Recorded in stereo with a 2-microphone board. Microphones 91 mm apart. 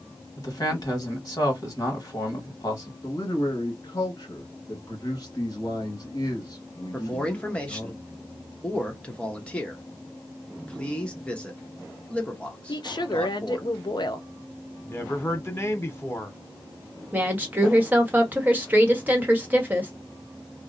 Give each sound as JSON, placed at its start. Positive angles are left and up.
{"t": 0.4, "sound": "a man speaking", "side_deg": 45, "distance_m": 1.4}
{"t": 3.0, "sound": "a man speaking", "side_deg": 50, "distance_m": 1.6}
{"t": 6.9, "sound": "a man speaking", "side_deg": 15, "distance_m": 0.9}
{"t": 12.7, "sound": "a woman speaking", "side_deg": 55, "distance_m": 0.6}
{"t": 14.8, "sound": "a man speaking", "side_deg": 30, "distance_m": 0.7}
{"t": 17.1, "sound": "a woman speaking", "side_deg": -20, "distance_m": 1.1}